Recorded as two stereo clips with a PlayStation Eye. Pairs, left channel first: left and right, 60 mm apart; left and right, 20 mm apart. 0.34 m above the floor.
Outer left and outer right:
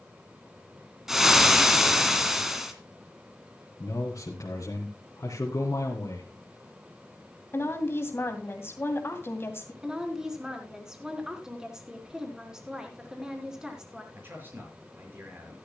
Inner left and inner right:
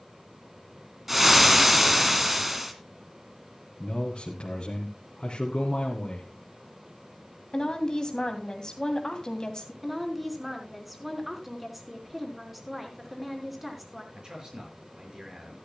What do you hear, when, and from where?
1.1 s frying: 10° right (ahead or behind), 1.3 m
3.8 s a man speaking: 55° left (ahead or behind), 2.5 m
7.5 s a woman speaking: 40° left (ahead or behind), 2.5 m
9.8 s a woman speaking: 10° right (ahead or behind), 3 m
14.1 s a man speaking: 35° right (ahead or behind), 5.5 m